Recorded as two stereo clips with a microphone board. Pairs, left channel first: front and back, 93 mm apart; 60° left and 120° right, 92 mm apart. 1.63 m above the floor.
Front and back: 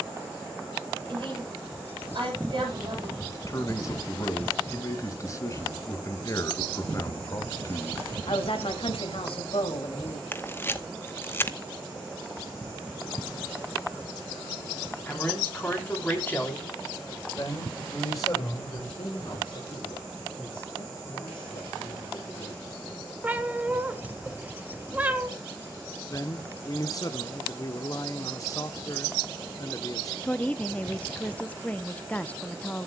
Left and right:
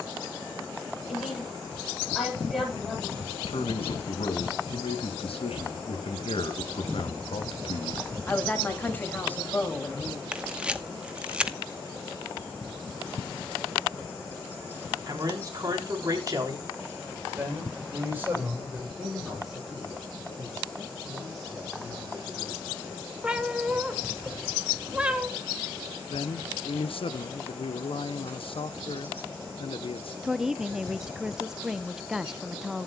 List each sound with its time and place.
1.1 s a woman speaking: 145° left, 10 m
3.2 s a man speaking: 55° left, 2 m
8.3 s a woman speaking: 10° right, 2.5 m
10.3 s a camera shutter: 50° right, 0.9 m
15.1 s a man speaking: 70° right, 4 m
17.3 s a man speaking: 50° right, 8 m
19.0 s a man speaking: 30° right, 4.5 m
23.2 s a cat meowing: 170° right, 1.4 m
26.1 s a man speaking: 50° left, 0.9 m
30.2 s a woman speaking: 45° right, 0.5 m